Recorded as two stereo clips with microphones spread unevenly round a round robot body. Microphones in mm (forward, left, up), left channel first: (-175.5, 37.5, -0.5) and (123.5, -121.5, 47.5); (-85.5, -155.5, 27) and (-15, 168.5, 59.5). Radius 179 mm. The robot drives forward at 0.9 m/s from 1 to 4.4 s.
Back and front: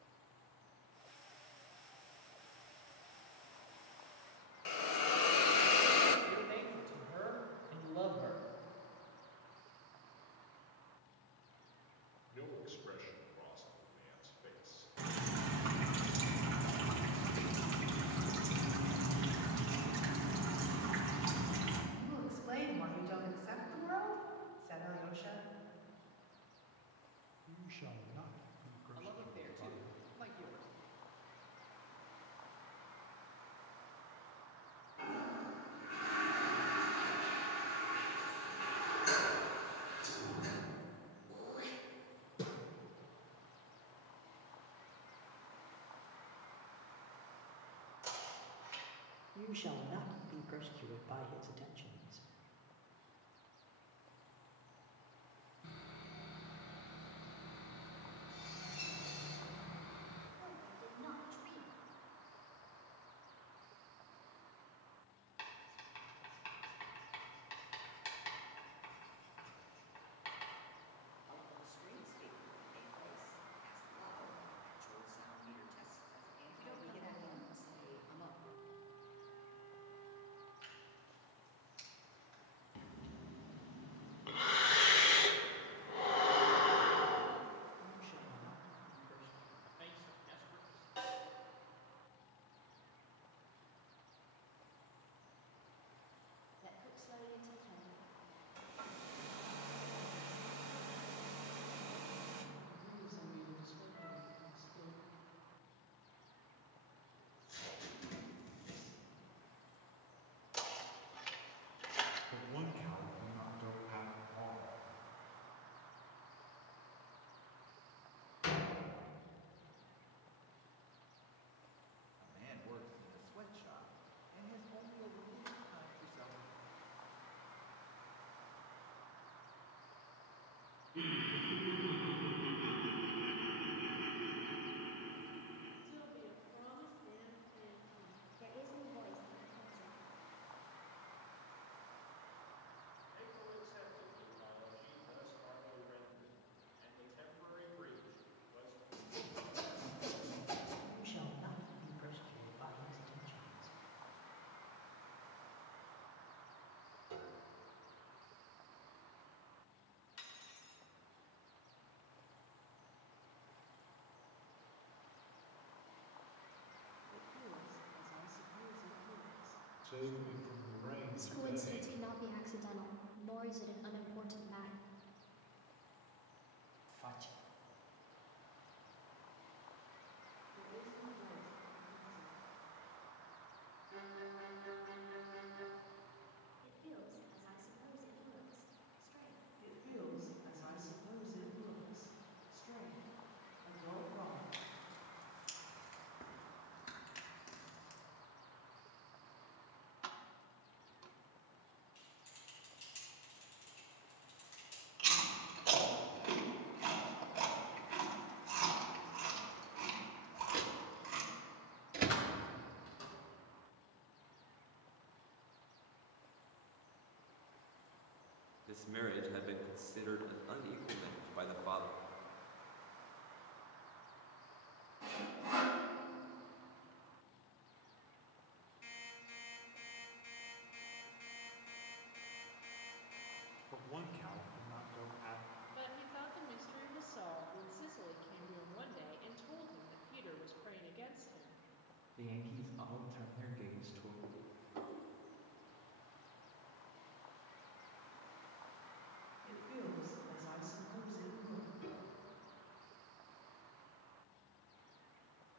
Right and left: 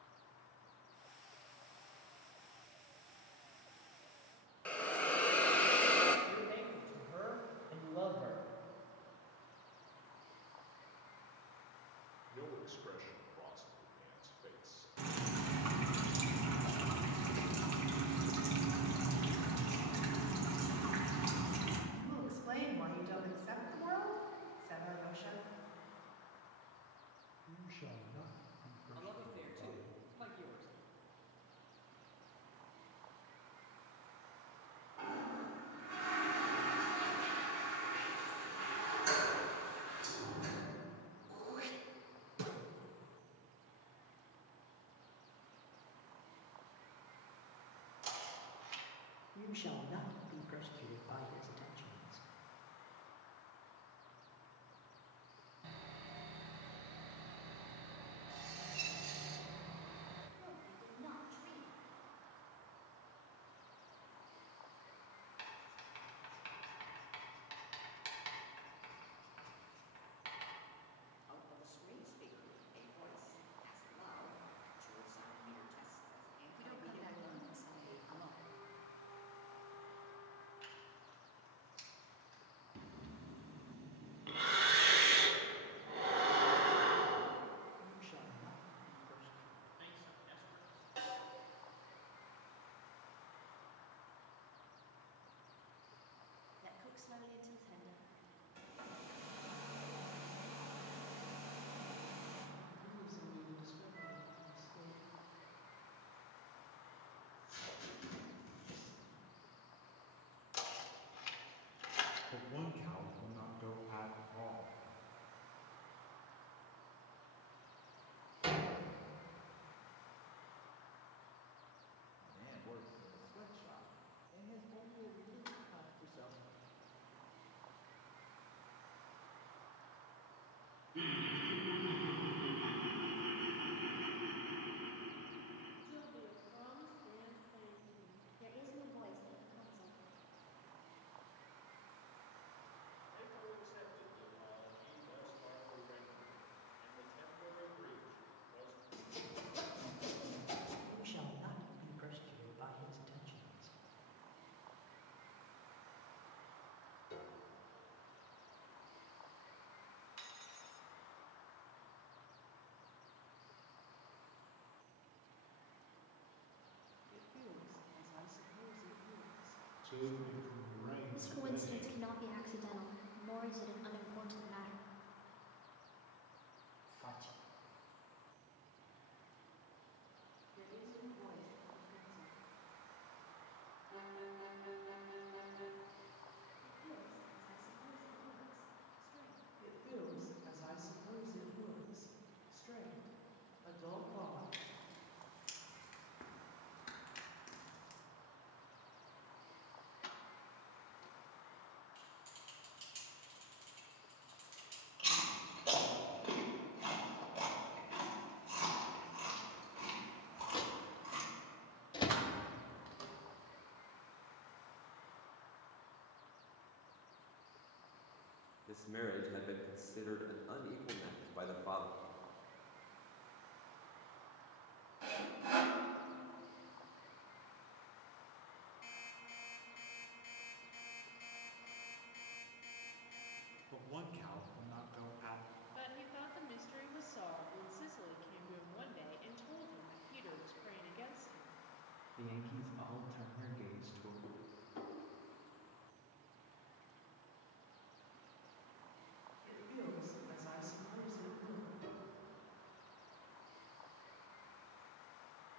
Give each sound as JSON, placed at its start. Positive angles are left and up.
{"t": 4.7, "sound": "a hiss", "azimuth_deg": 175, "distance_m": 0.6}
{"t": 6.3, "sound": "a man speaking", "azimuth_deg": -5, "distance_m": 2.0}
{"t": 12.3, "sound": "a man speaking", "azimuth_deg": 160, "distance_m": 1.3}
{"t": 15.0, "sound": "dripping", "azimuth_deg": 30, "distance_m": 0.8}
{"t": 21.9, "sound": "a woman speaking", "azimuth_deg": 65, "distance_m": 2.0}
{"t": 27.5, "sound": "a man speaking", "azimuth_deg": -55, "distance_m": 1.1}
{"t": 28.9, "sound": "a man speaking", "azimuth_deg": 25, "distance_m": 1.0}
{"t": 35.0, "sound": "a toilet flushing", "azimuth_deg": 100, "distance_m": 1.9}
{"t": 41.3, "sound": "throat clearing", "azimuth_deg": 70, "distance_m": 1.2}
{"t": 48.0, "sound": "knocking", "azimuth_deg": 60, "distance_m": 1.0}
{"t": 49.4, "sound": "a man speaking", "azimuth_deg": -95, "distance_m": 1.1}
{"t": 55.6, "sound": "sawing", "azimuth_deg": 95, "distance_m": 0.7}
{"t": 60.4, "sound": "a woman speaking", "azimuth_deg": 10, "distance_m": 1.7}
{"t": 65.4, "sound": "writing", "azimuth_deg": 125, "distance_m": 1.8}
{"t": 71.3, "sound": "a man speaking", "azimuth_deg": -160, "distance_m": 1.5}
{"t": 76.5, "sound": "a woman speaking", "azimuth_deg": 115, "distance_m": 0.8}
{"t": 78.4, "sound": "a flute", "azimuth_deg": 110, "distance_m": 3.0}
{"t": 80.6, "sound": "tearing paper", "azimuth_deg": 70, "distance_m": 2.0}
{"t": 82.8, "sound": "breathing", "azimuth_deg": 140, "distance_m": 0.9}
{"t": 87.8, "sound": "a man speaking", "azimuth_deg": 180, "distance_m": 1.5}
{"t": 89.6, "sound": "a man speaking", "azimuth_deg": 75, "distance_m": 1.5}
{"t": 91.0, "sound": "a snare drum", "azimuth_deg": 110, "distance_m": 3.0}
{"t": 96.6, "sound": "a woman speaking", "azimuth_deg": 105, "distance_m": 0.9}
{"t": 98.5, "sound": "a hair dryer", "azimuth_deg": 5, "distance_m": 1.0}
{"t": 102.5, "sound": "a woman speaking", "azimuth_deg": -155, "distance_m": 1.5}
{"t": 103.9, "sound": "a flute", "azimuth_deg": 95, "distance_m": 1.8}
{"t": 107.2, "sound": "tape being pulled", "azimuth_deg": -150, "distance_m": 2.5}
{"t": 110.5, "sound": "knocking", "azimuth_deg": -125, "distance_m": 0.8}
{"t": 112.3, "sound": "a man speaking", "azimuth_deg": -40, "distance_m": 1.2}
{"t": 118.4, "sound": "a door slam", "azimuth_deg": 155, "distance_m": 0.6}
{"t": 122.2, "sound": "a man speaking", "azimuth_deg": -35, "distance_m": 1.0}
{"t": 125.5, "sound": "keys jangling", "azimuth_deg": -115, "distance_m": 1.1}
{"t": 130.9, "sound": "laughter", "azimuth_deg": 60, "distance_m": 1.8}
{"t": 135.8, "sound": "a woman speaking", "azimuth_deg": -160, "distance_m": 0.8}
{"t": 138.4, "sound": "a woman speaking", "azimuth_deg": -155, "distance_m": 1.2}
{"t": 143.1, "sound": "a man speaking", "azimuth_deg": -170, "distance_m": 2.5}
{"t": 148.9, "sound": "sawing", "azimuth_deg": -145, "distance_m": 1.3}
{"t": 150.8, "sound": "a man speaking", "azimuth_deg": 120, "distance_m": 1.4}
{"t": 157.1, "sound": "a piano", "azimuth_deg": -50, "distance_m": 1.0}
{"t": 160.2, "sound": "cutlery clinking", "azimuth_deg": 115, "distance_m": 1.0}
{"t": 167.1, "sound": "a woman speaking", "azimuth_deg": 40, "distance_m": 0.8}
{"t": 169.8, "sound": "a man speaking", "azimuth_deg": 40, "distance_m": 1.3}
{"t": 171.2, "sound": "a woman speaking", "azimuth_deg": -165, "distance_m": 1.0}
{"t": 176.9, "sound": "a man speaking", "azimuth_deg": -20, "distance_m": 1.5}
{"t": 180.6, "sound": "a woman speaking", "azimuth_deg": 45, "distance_m": 1.4}
{"t": 183.9, "sound": "a violin", "azimuth_deg": 5, "distance_m": 0.6}
{"t": 186.6, "sound": "a woman speaking", "azimuth_deg": -15, "distance_m": 1.9}
{"t": 189.6, "sound": "a woman speaking", "azimuth_deg": 180, "distance_m": 2.0}
{"t": 194.5, "sound": "tearing paper", "azimuth_deg": -155, "distance_m": 1.3}
{"t": 200.0, "sound": "keys jangling", "azimuth_deg": -65, "distance_m": 0.7}
{"t": 201.9, "sound": "typing on a keyboard", "azimuth_deg": 105, "distance_m": 2.5}
{"t": 205.0, "sound": "chewing", "azimuth_deg": 0, "distance_m": 1.3}
{"t": 210.5, "sound": "a microwave", "azimuth_deg": -70, "distance_m": 0.6}
{"t": 212.1, "sound": "keys jangling", "azimuth_deg": 105, "distance_m": 1.3}
{"t": 218.7, "sound": "a man speaking", "azimuth_deg": -35, "distance_m": 0.9}
{"t": 220.9, "sound": "chopping", "azimuth_deg": 130, "distance_m": 1.3}
{"t": 225.0, "sound": "sawing", "azimuth_deg": 55, "distance_m": 0.9}
{"t": 228.8, "sound": "an alarm clock", "azimuth_deg": -165, "distance_m": 2.0}
{"t": 233.7, "sound": "a man speaking", "azimuth_deg": 80, "distance_m": 0.9}
{"t": 235.8, "sound": "a woman speaking", "azimuth_deg": -150, "distance_m": 0.9}
{"t": 242.2, "sound": "a man speaking", "azimuth_deg": 30, "distance_m": 0.9}
{"t": 244.2, "sound": "dishes clattering", "azimuth_deg": -55, "distance_m": 1.0}
{"t": 249.4, "sound": "a woman speaking", "azimuth_deg": 70, "distance_m": 2.5}
{"t": 251.8, "sound": "a piano", "azimuth_deg": 90, "distance_m": 1.5}